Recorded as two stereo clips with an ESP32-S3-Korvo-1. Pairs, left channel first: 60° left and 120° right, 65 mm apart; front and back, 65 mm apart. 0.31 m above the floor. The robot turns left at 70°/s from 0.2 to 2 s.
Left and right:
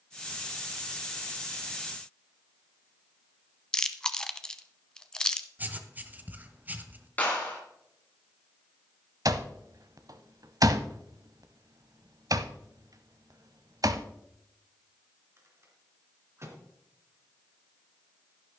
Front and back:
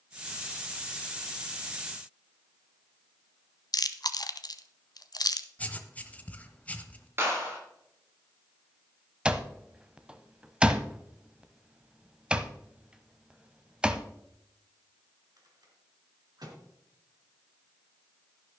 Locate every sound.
3.7 s chewing: 20° right, 0.8 m
5.6 s writing: 65° right, 1.1 m
7.2 s a clap: 125° left, 5 m
9.2 s an alarm clock: 105° right, 0.9 m
15.4 s a rattle: 165° right, 3 m